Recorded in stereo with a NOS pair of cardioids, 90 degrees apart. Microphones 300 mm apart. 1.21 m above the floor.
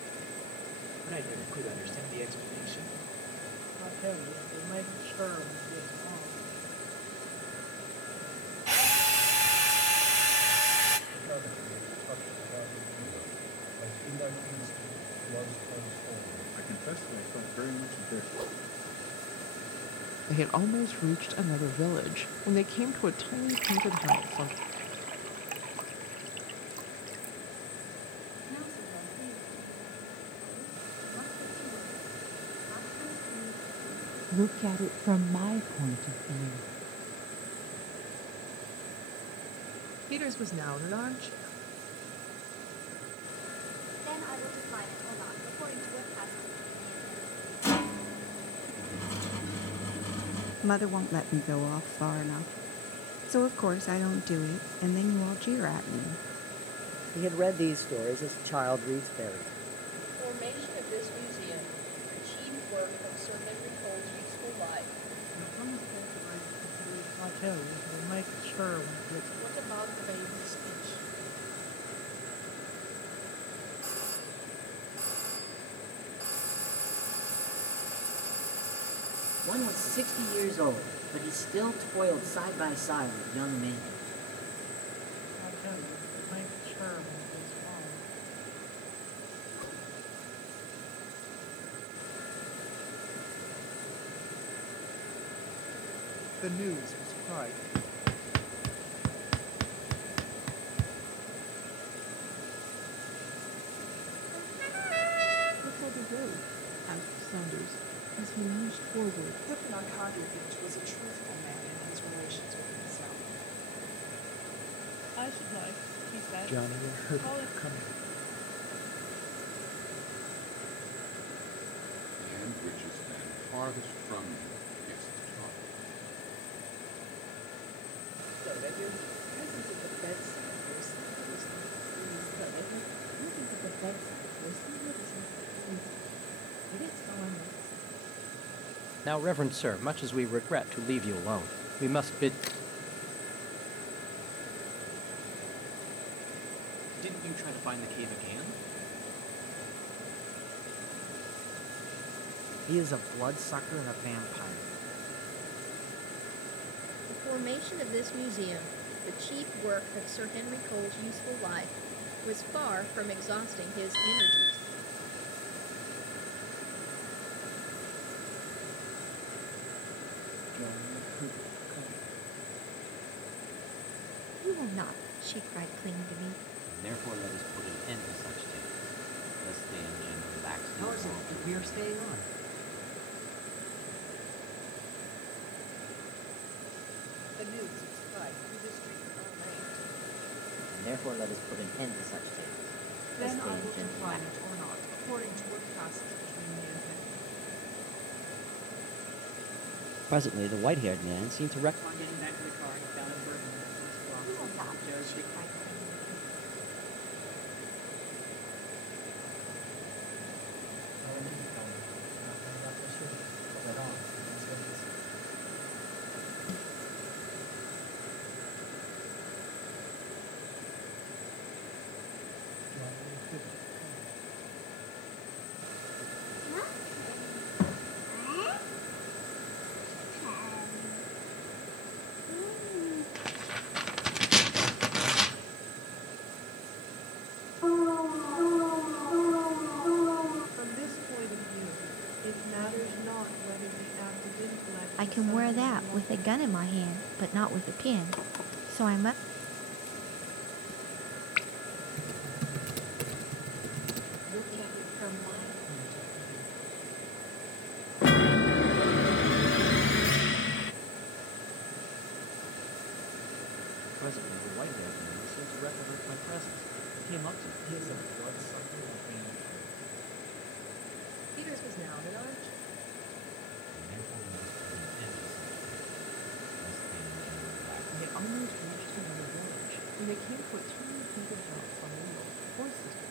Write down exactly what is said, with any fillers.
But I never could understand the explanation. I'll tell you, they make the stir when it gets on. In that instant, was transformed. I confess that I felt very much adrift. They had almost reached another village when they came to a tiny painted house on Look at it from my point of view. Peters was now in an armchair. Then I will define it or not, according to what passes in the Mother won't let me go off far enough. So of course I don't do it, and then you all jeer at me. He had read these stories as a child reads fairy tales. The formation of this museum, the chief work of Sir Henry Cole's useful life. I tell you, they make it stir when it gets. What about the baby's speech? One was sixty years old, but he still toiled side by side with young men. I tell you, they make it stir when it gets home. The news was cried. What's all the road? Asked Saunders as he lunged forward. Stephen Arkadyevich was a truthful man in his relations with himself. I should like, he said. Johnny and Herbert are coming. And which is then farthest from you is the trouble. So that your presence at the bedside person was not pleased, but if your presence at the bedside person was not pleased, it is so unnecessary. Now, Reverend Sir, much as we regret to leave you alone, we must bid... Didn't you try to find the cave again? He is a bloodsucker and a vampire. The formation of this museum, the chief work of Sir Henry Cole's useful life, was far from exhausting his energies. You will not, she cried, clinging to me. And therefore let us put an end to such tales, lest they engender relaxing. How is it that we are staying on? The news is cried through the street of our lane. And therefore let us put an end to such tales. Then I will define it or not, according to what passes between me and him. Presently, the white-haired man seemed to recognize. Getting back to the car, he found a burden in his block. You will not, she cried. I can wear that with a gun in my hand, but not with a pen. So I must... Look at it from my point of view. Presently, the white-haired man seemed to recollect my presence. He came up to me. He is a bloodsucker and a vampire. Peters was now in an armchair. They almost reached another village when they came to a tiny painted house on the wheel. Horses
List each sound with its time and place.
1.1 s a man speaking: 35° right, 3.5 m
3.8 s a man speaking: 55° right, 3.5 m
8.7 s a drill: 25° right, 3.5 m
11.1 s a man speaking: 30° right, 5 m
16.6 s a man speaking: 50° left, 1.9 m
18.3 s a whoosh: 15° right, 0.6 m
20.3 s a woman speaking: 65° left, 0.5 m
23.5 s a splash: 30° right, 0.5 m
28.5 s a woman speaking: 60° left, 2.5 m
34.3 s a woman speaking: 20° right, 0.6 m
40.1 s a woman speaking: 55° right, 1.1 m
44.0 s a woman speaking: 60° right, 4.5 m
47.6 s a rattle: 10° left, 2 m
50.6 s a woman speaking: 50° left, 0.7 m
57.1 s a man speaking: 5° right, 0.6 m
60.0 s a woman speaking: 30° right, 5 m
65.3 s a man speaking: 60° left, 2 m
67.2 s a man speaking: 55° left, 1.0 m
69.4 s a woman speaking: 50° right, 4.5 m
73.8 s a doorbell: 10° right, 2.5 m
79.5 s a man speaking: 45° right, 3 m
85.4 s a man speaking: 55° left, 2.5 m
89.5 s a whoosh: 70° left, 2.5 m
96.4 s a woman speaking: straight ahead, 0.9 m
97.8 s hammering: 45° right, 0.5 m
104.3 s a trumpet: 40° right, 5 m
105.6 s a woman speaking: 40° right, 0.7 m
109.5 s a woman speaking: 65° right, 4 m
115.2 s a woman speaking: 25° left, 0.9 m
116.5 s a man speaking: 50° left, 1.1 m
122.2 s a man speaking: 45° right, 3 m
128.4 s a woman speaking: 25° right, 3.5 m
132.4 s a woman speaking: 55° right, 2.5 m
139.1 s a man speaking: straight ahead, 0.9 m
142.4 s a crack: 30° left, 0.7 m
147.0 s a man speaking: 65° right, 2 m
152.7 s a man speaking: 65° right, 0.5 m
157.1 s a woman speaking: 40° right, 1.0 m
163.9 s an alarm: 15° right, 3 m
170.5 s a man speaking: 65° right, 1.9 m
174.4 s a woman speaking: 40° right, 1.2 m
176.7 s a man speaking: 5° right, 3 m
180.8 s a man speaking: 65° right, 3.5 m
187.4 s a woman speaking: 35° right, 4 m
190.7 s a man speaking: 10° right, 2.5 m
193.2 s a woman speaking: 65° right, 3.5 m
200.1 s a man speaking: 25° right, 0.6 m
201.8 s a man speaking: 35° right, 4 m
204.2 s a woman speaking: 65° right, 5 m
211.0 s a man speaking: 50° right, 4.5 m
216.5 s a snare drum: 45° left, 0.8 m
222.7 s a man speaking: 65° right, 3.5 m
226.5 s a child speaking: 50° left, 0.9 m
233.2 s tearing paper: straight ahead, 1.4 m
237.6 s an alarm: 5° left, 0.9 m
240.6 s a woman speaking: 50° right, 4.5 m
245.0 s a woman speaking: 50° right, 0.6 m
248.1 s a crack: 65° left, 0.7 m
252.0 s typing on a keyboard: 65° right, 4 m
254.3 s a woman speaking: 50° right, 4.5 m
258.0 s a chime: 40° left, 0.6 m
264.0 s a man speaking: 55° right, 1.4 m
267.6 s a man speaking: 25° right, 5 m
271.4 s a woman speaking: 45° right, 4 m
273.7 s a man speaking: 30° right, 5.5 m
277.9 s a woman speaking: 65° right, 1.6 m